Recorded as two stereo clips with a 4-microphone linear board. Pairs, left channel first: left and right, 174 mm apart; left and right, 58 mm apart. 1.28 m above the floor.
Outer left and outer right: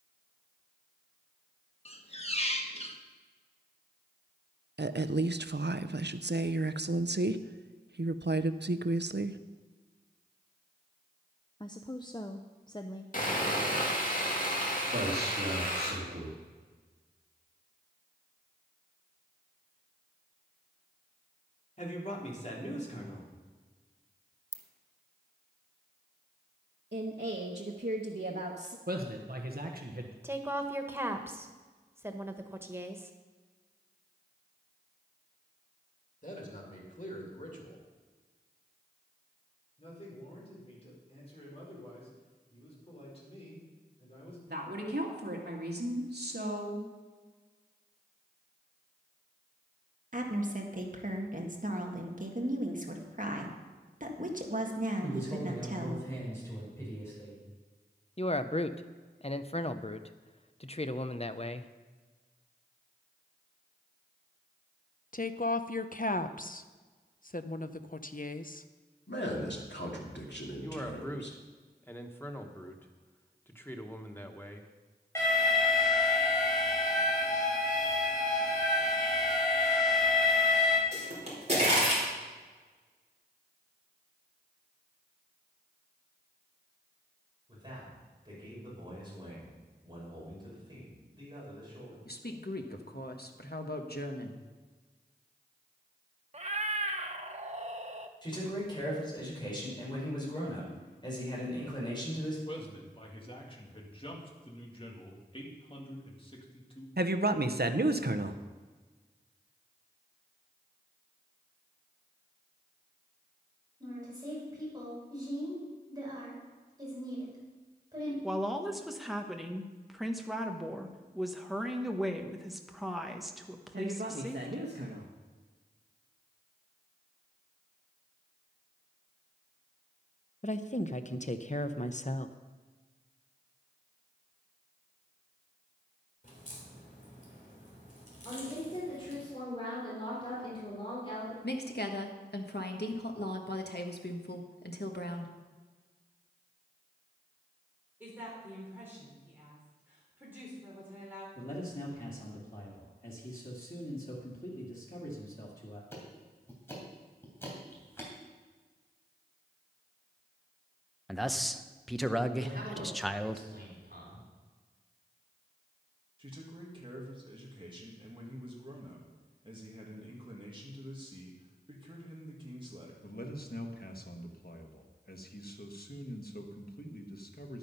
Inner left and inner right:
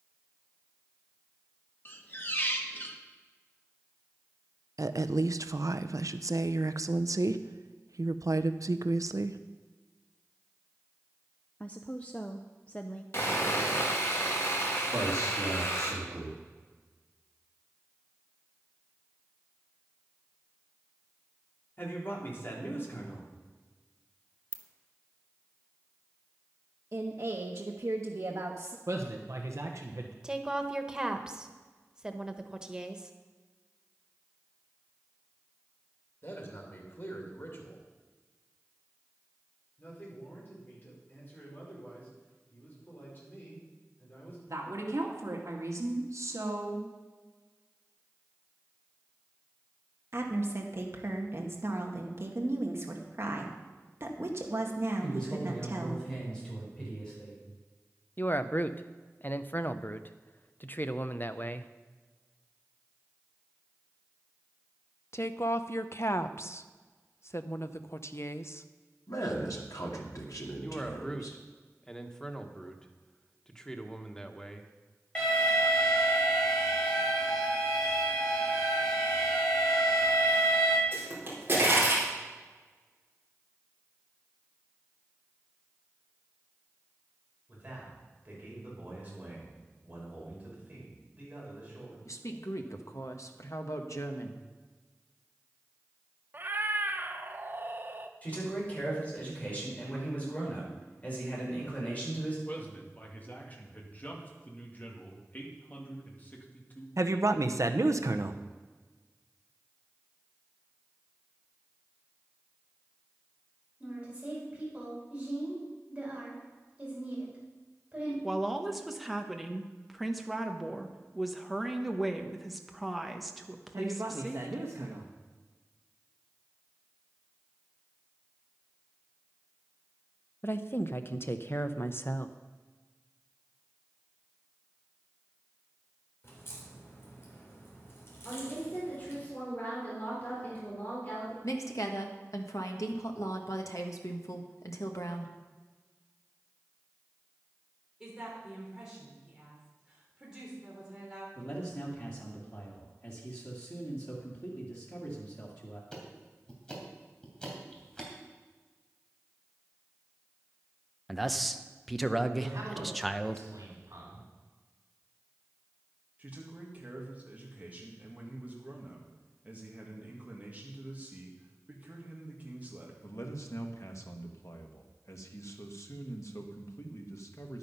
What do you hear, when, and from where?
1.9 s a squeak: 40° left (ahead or behind), 1.0 m
4.8 s a woman speaking: 80° right, 0.6 m
11.6 s a woman speaking: 25° left (ahead or behind), 0.6 m
13.1 s sawing: 50° left (ahead or behind), 2 m
14.9 s a man speaking: 70° right (ahead or behind), 3 m
21.8 s a man speaking: 40° left (ahead or behind), 3 m
24.5 s a ringtone: 20° left (ahead or behind), 0.7 m
26.9 s a woman speaking: 70° right (ahead or behind), 1.0 m
28.9 s a man speaking: 60° right (ahead or behind), 1.1 m
30.2 s a woman speaking: 15° right (ahead or behind), 1.1 m
36.2 s a man speaking: 50° left (ahead or behind), 2.5 m
39.8 s a man speaking: 35° left (ahead or behind), 5 m
44.5 s a woman speaking: 75° right (ahead or behind), 2 m
50.1 s a woman speaking: 50° right (ahead or behind), 1.8 m
55.0 s a man speaking: 15° left (ahead or behind), 5.5 m
58.2 s a man speaking: 35° left (ahead or behind), 0.6 m
65.1 s a woman speaking: 50° left (ahead or behind), 0.6 m
69.1 s a man speaking: 85° left, 2 m
70.6 s a man speaking: 15° left (ahead or behind), 1.1 m
75.2 s an alarm: 15° left (ahead or behind), 4.5 m
80.9 s a pop: 40° right (ahead or behind), 4.5 m
87.5 s a man speaking: 25° right (ahead or behind), 6 m
92.0 s a woman speaking: 65° left (ahead or behind), 1.2 m
96.3 s a cat meowing: 40° right (ahead or behind), 0.8 m
98.2 s a man speaking: 25° left (ahead or behind), 5.5 m
102.5 s a man speaking: 30° left (ahead or behind), 2 m
107.0 s a man speaking: 65° right (ahead or behind), 0.8 m
113.8 s a woman speaking: 25° right (ahead or behind), 6 m
118.2 s a woman speaking: centre (ahead or behind), 1.2 m
123.7 s a man speaking: 80° right, 1.4 m
130.4 s a woman speaking: 45° left (ahead or behind), 0.7 m
136.2 s a crack: 45° left (ahead or behind), 3.5 m
138.2 s a woman speaking: 30° left (ahead or behind), 4 m
141.4 s a woman speaking: 70° left (ahead or behind), 1.4 m
148.0 s a woman speaking: 10° right (ahead or behind), 4 m
151.3 s a man speaking: 55° left (ahead or behind), 2 m
155.9 s ticking: 15° left (ahead or behind), 3 m
161.1 s a man speaking: centre (ahead or behind), 0.7 m
162.4 s a man speaking: 60° right (ahead or behind), 4.5 m
166.2 s a man speaking: 30° right (ahead or behind), 1.9 m
173.0 s a man speaking: 60° left (ahead or behind), 1.4 m